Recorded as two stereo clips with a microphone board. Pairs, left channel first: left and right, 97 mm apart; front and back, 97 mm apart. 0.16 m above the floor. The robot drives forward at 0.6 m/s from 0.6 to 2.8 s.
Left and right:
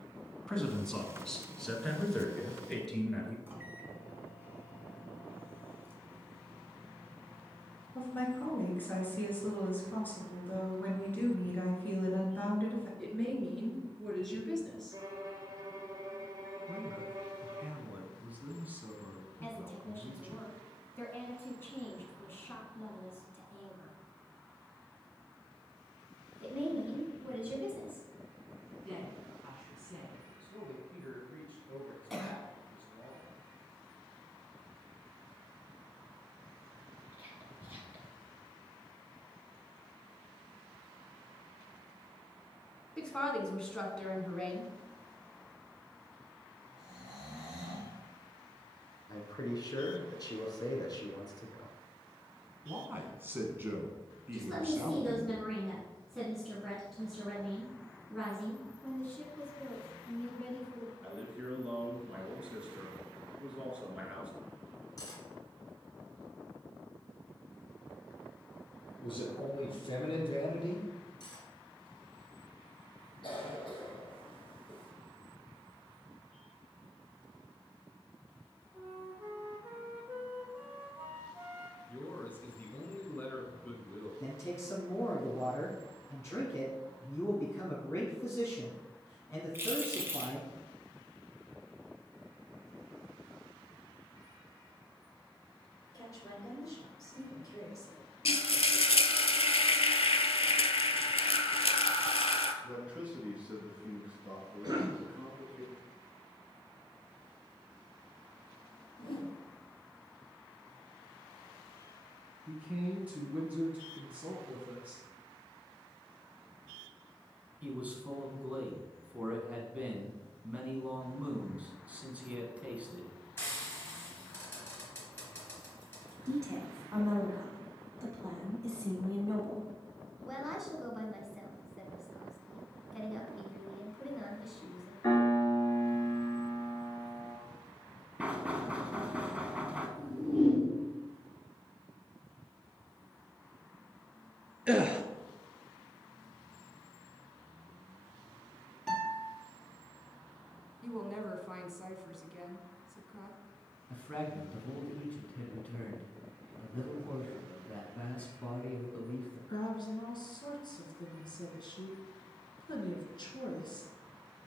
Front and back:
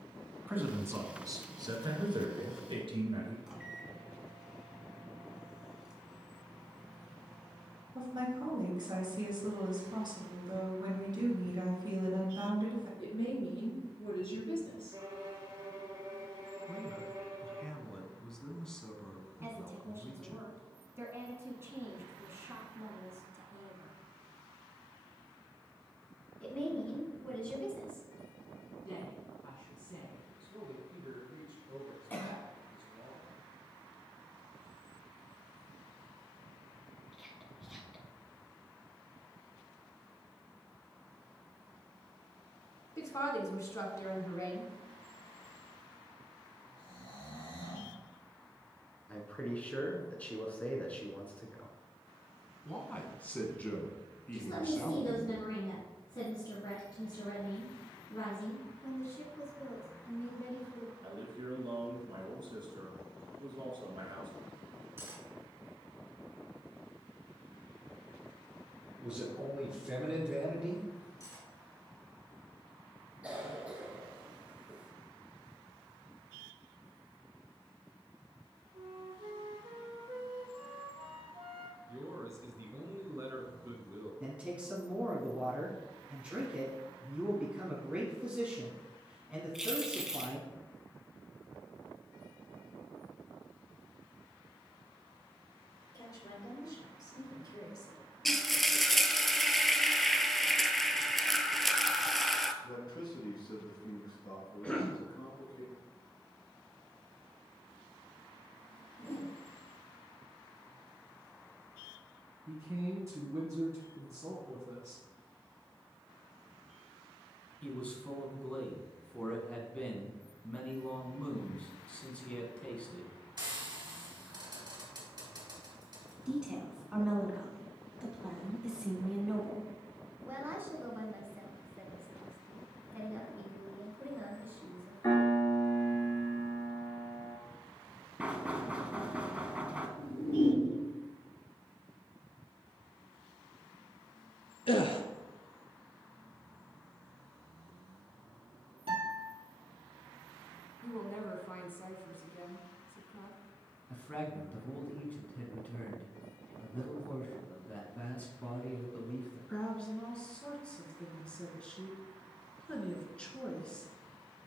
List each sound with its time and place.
0.5 s a man speaking: 160° left, 1.0 m; by 3.4 s 175° left, 1.9 m
3.5 s a microwave: 110° right, 1.1 m
8.0 s a woman speaking: 155° left, 2.5 m
13.0 s a woman speaking: 5° left, 2 m
14.9 s a violin: 130° right, 1.0 m
16.7 s a man speaking: 70° right, 1.0 m
19.4 s a woman speaking: 140° left, 1.5 m
26.4 s a woman speaking: 45° right, 1.3 m
28.9 s a woman speaking: 10° left, 2.0 m
30.4 s a man speaking: 160° left, 3 m
32.1 s a cough: 5° left, 1.3 m
37.1 s whispering: 100° right, 1.5 m
43.0 s a woman speaking: 15° left, 1.4 m
46.8 s snoring: 5° right, 3.5 m
49.1 s a man speaking: 70° left, 1.4 m
52.6 s a man speaking: 55° right, 1.2 m
54.3 s a woman speaking: straight ahead, 1.5 m
58.8 s a woman speaking: 40° left, 1.8 m
61.0 s a man speaking: 165° right, 2.0 m
65.0 s cutlery clinking: 125° left, 1.3 m
69.0 s a man speaking: 105° left, 2 m
71.2 s cutlery clinking: 50° left, 2.5 m
73.2 s a cough: 110° left, 2.5 m
78.7 s a flute: 160° right, 1.8 m
81.9 s a man speaking: 150° left, 1.4 m
84.2 s a man speaking: 115° left, 1.2 m
89.5 s keys jangling: 105° right, 1.1 m
95.9 s a woman speaking: 40° left, 3 m
98.2 s frying: 90° left, 0.5 m
102.6 s a man speaking: 15° right, 1.8 m
104.6 s a cough: 75° right, 1.8 m
109.0 s a whoosh: 65° left, 1.3 m
112.5 s a man speaking: 150° right, 1.2 m
117.6 s a man speaking: 50° right, 1.2 m
123.4 s frying: 150° left, 3 m
126.2 s a woman speaking: 105° right, 1.7 m
130.2 s a woman speaking: 170° right, 1.4 m
135.0 s a piano: 45° left, 3 m
138.2 s knocking: 135° right, 0.7 m
140.0 s a whoosh: 15° right, 3 m
144.7 s a gasp: 10° right, 0.6 m
148.9 s a guitar: 175° left, 2 m
150.8 s a woman speaking: 15° right, 1.0 m
153.9 s a man speaking: 45° left, 1.4 m
159.5 s a woman speaking: 75° left, 1.7 m